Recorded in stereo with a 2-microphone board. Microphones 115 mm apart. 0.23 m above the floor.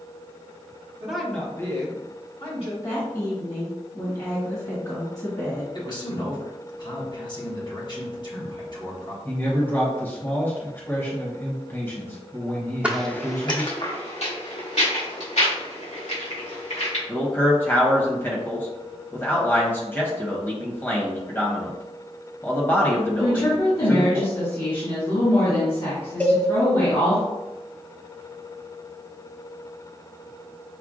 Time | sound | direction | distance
1.0 | a woman speaking | 10° right (ahead or behind) | 1.2 m
2.8 | a woman speaking | 30° left (ahead or behind) | 1.2 m
5.7 | a man speaking | 45° left (ahead or behind) | 1.6 m
9.2 | a man speaking | 20° left (ahead or behind) | 0.9 m
12.8 | footsteps | 10° right (ahead or behind) | 0.7 m
17.1 | a man speaking | 20° left (ahead or behind) | 1.0 m
23.2 | a woman speaking | 50° left (ahead or behind) | 1.5 m
26.2 | a cowbell | 15° left (ahead or behind) | 0.7 m